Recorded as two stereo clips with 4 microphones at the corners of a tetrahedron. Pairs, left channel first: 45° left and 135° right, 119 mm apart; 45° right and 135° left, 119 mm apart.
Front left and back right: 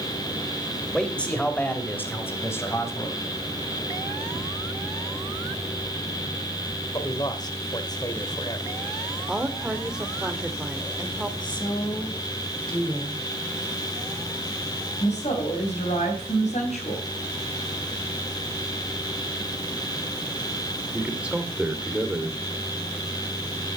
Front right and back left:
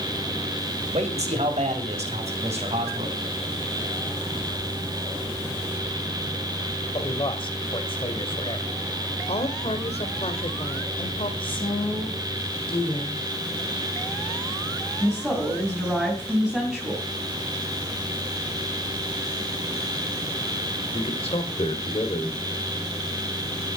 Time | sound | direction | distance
0.9 | a man speaking | 130° left | 2 m
6.9 | a man speaking | 5° right | 1.8 m
9.3 | a woman speaking | 50° right | 1.6 m
11.4 | a woman speaking | 5° right | 4 m
15.0 | a woman speaking | 50° left | 3.5 m
20.9 | a man speaking | 55° right | 2 m